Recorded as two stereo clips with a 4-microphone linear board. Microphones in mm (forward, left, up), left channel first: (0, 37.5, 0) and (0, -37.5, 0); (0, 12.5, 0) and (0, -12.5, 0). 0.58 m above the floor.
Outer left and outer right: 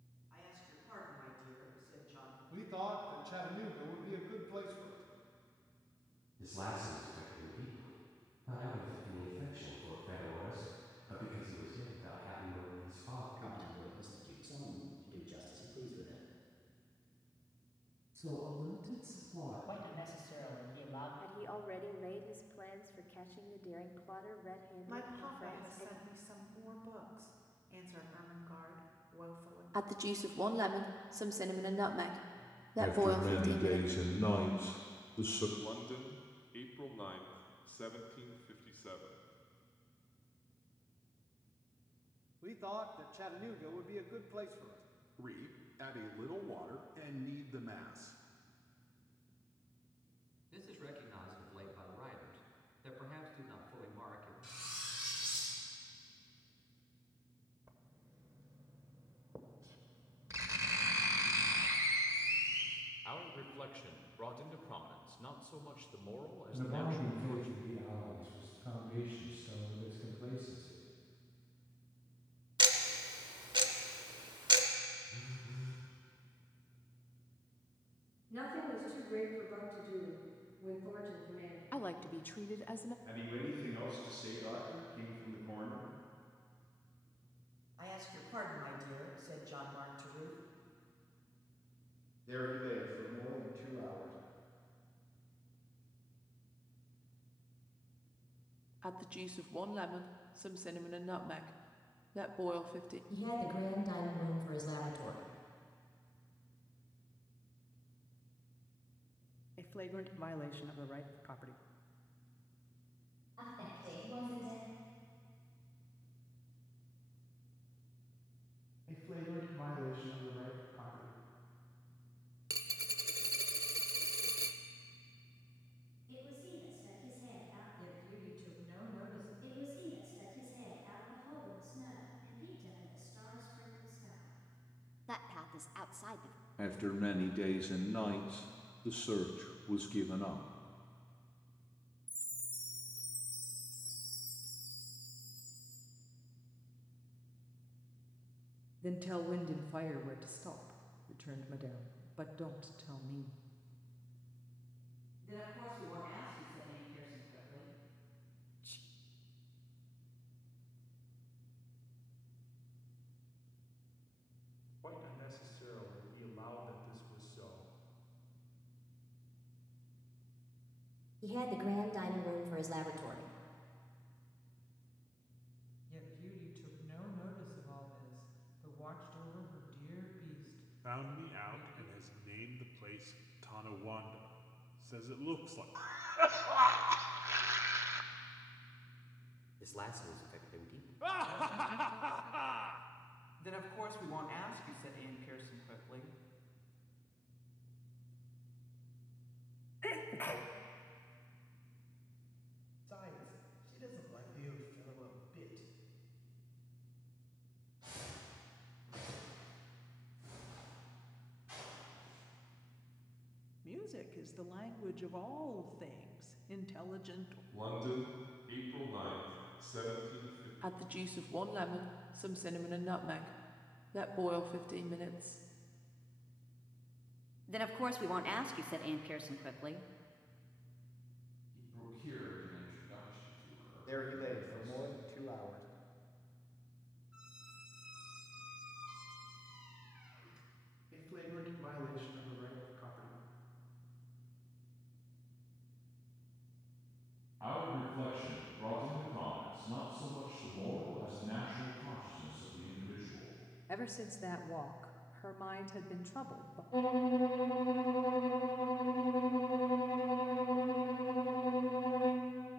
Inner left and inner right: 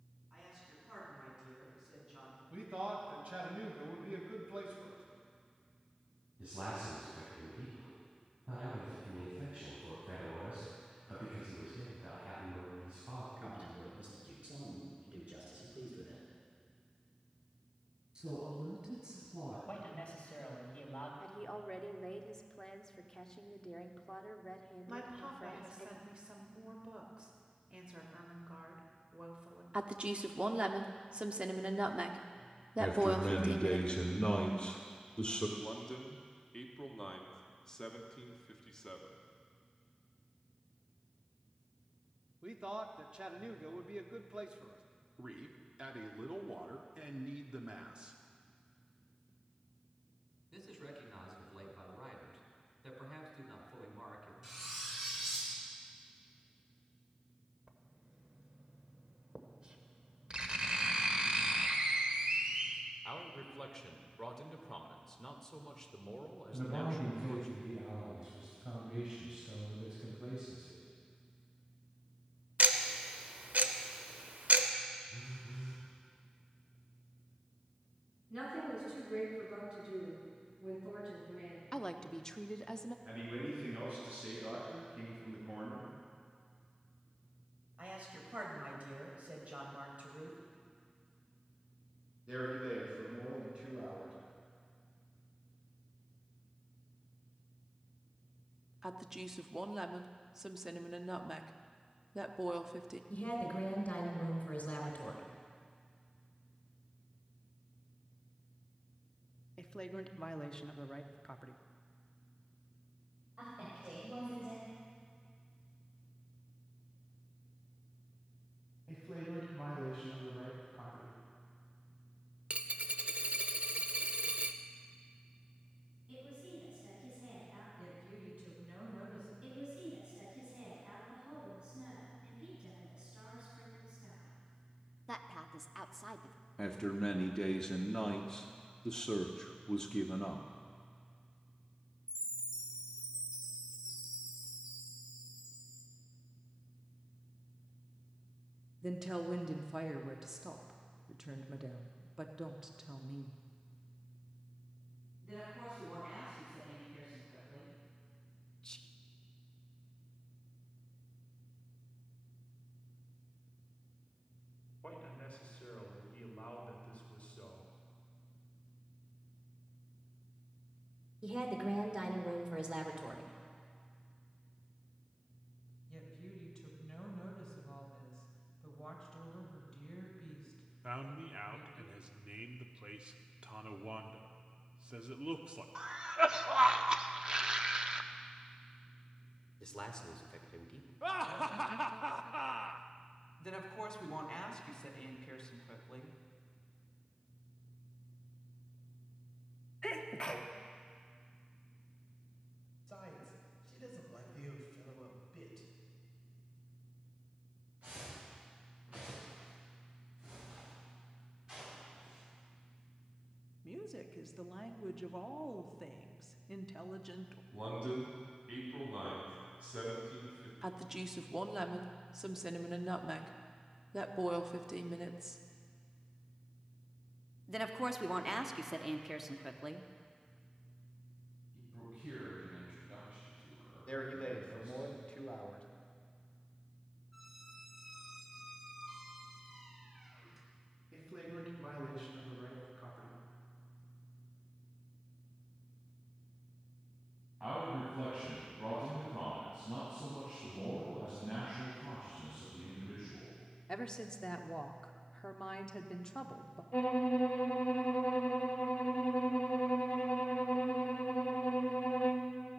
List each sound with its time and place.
0.3 s a man speaking: 25° right (ahead or behind), 6.5 m
2.5 s a man speaking: 65° right (ahead or behind), 3 m
6.4 s a man speaking: 45° right (ahead or behind), 4 m
13.4 s a man speaking: 75° right (ahead or behind), 6 m
18.1 s a woman speaking: 35° right (ahead or behind), 4 m
19.7 s a man speaking: 45° left (ahead or behind), 2.5 m
21.2 s a woman speaking: 25° left (ahead or behind), 1.0 m
24.9 s a woman speaking: 35° right (ahead or behind), 1.7 m
29.7 s a woman speaking: 45° right (ahead or behind), 0.8 m
32.8 s a man speaking: 35° left (ahead or behind), 1.3 m
35.6 s a man speaking: 20° left (ahead or behind), 1.1 m
42.4 s a man speaking: 35° right (ahead or behind), 0.8 m
45.2 s a man speaking: 40° right (ahead or behind), 1.2 m
50.5 s a man speaking: 20° right (ahead or behind), 2.5 m
54.4 s cutlery clinking: 10° right (ahead or behind), 4 m
57.7 s writing: 45° right (ahead or behind), 1.1 m
63.0 s a man speaking: 15° left (ahead or behind), 1.5 m
66.5 s a man speaking: 25° right (ahead or behind), 3.5 m
72.6 s ticking: 80° right, 0.8 m
75.1 s a phone buzzing: 45° right (ahead or behind), 4.5 m
78.3 s a woman speaking: 30° right (ahead or behind), 6 m
81.7 s a woman speaking: 25° left (ahead or behind), 0.6 m
83.0 s a man speaking: 65° right (ahead or behind), 5.5 m
87.8 s a man speaking: 60° right (ahead or behind), 2.5 m
92.3 s a man speaking: 35° right (ahead or behind), 5.5 m
98.8 s a woman speaking: 15° right (ahead or behind), 0.6 m
103.1 s a woman speaking: 65° left (ahead or behind), 3 m
109.6 s a man speaking: 30° left (ahead or behind), 0.7 m
113.4 s a woman speaking: 70° right (ahead or behind), 3.5 m
118.9 s a man speaking: 30° right (ahead or behind), 3.5 m
122.5 s a dropped coin: 50° right (ahead or behind), 0.5 m
126.1 s a woman speaking: 40° right (ahead or behind), 6 m
127.8 s a woman speaking: 65° right (ahead or behind), 6 m
129.4 s a woman speaking: 45° right (ahead or behind), 5 m
135.1 s a woman speaking: centre (ahead or behind), 0.6 m
136.6 s a man speaking: 15° left (ahead or behind), 0.7 m
142.1 s a chime: 25° right (ahead or behind), 3 m
148.8 s a woman speaking: 20° right (ahead or behind), 0.8 m
155.2 s a woman speaking: 35° right (ahead or behind), 4.5 m
158.6 s whispering: 25° left (ahead or behind), 0.6 m
164.8 s a man speaking: 55° left (ahead or behind), 2.5 m
171.2 s a woman speaking: 45° right (ahead or behind), 1.7 m
175.9 s a woman speaking: 20° left (ahead or behind), 3 m
180.8 s a man speaking: 40° right (ahead or behind), 0.9 m
185.8 s a cough: 35° right (ahead or behind), 0.8 m
189.6 s a man speaking: 30° left (ahead or behind), 1.4 m
191.0 s laughter: centre (ahead or behind), 0.6 m
193.4 s a woman speaking: 25° left (ahead or behind), 1.4 m
199.8 s a sneeze: 30° left (ahead or behind), 0.9 m
202.9 s a man speaking: 15° left (ahead or behind), 3 m
207.8 s footsteps: 65° right (ahead or behind), 6 m; by 212.2 s 20° right (ahead or behind), 8 m
213.6 s a woman speaking: 5° left (ahead or behind), 0.7 m
217.5 s a man speaking: 55° right (ahead or behind), 4.5 m
220.6 s a woman speaking: 20° right (ahead or behind), 0.8 m
227.5 s a woman speaking: 15° right (ahead or behind), 0.8 m
231.5 s a man speaking: 70° right (ahead or behind), 3.5 m
233.9 s a man speaking: 45° left (ahead or behind), 1.5 m
237.1 s a squeak: 15° right (ahead or behind), 2 m
240.9 s a man speaking: 20° right (ahead or behind), 5.5 m
247.4 s a man speaking: 40° right (ahead or behind), 4.5 m
253.7 s a woman speaking: 30° left (ahead or behind), 0.9 m
256.7 s a violin: 70° left (ahead or behind), 1.1 m